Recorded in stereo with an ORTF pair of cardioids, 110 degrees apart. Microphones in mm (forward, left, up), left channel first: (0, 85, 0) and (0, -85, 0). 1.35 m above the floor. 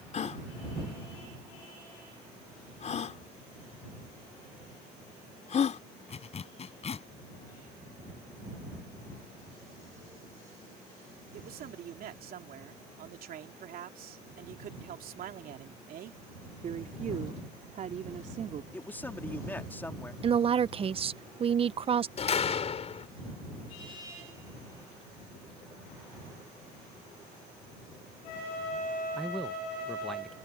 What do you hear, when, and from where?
0.1 s a gasp: 45° left
6.1 s a zipper: 40° left
11.3 s a man speaking: 60° right
16.6 s a woman speaking: 45° right
18.7 s a man speaking: 10° left
20.2 s a woman speaking: 35° right
22.2 s a door slam: 40° left
29.2 s a man speaking: straight ahead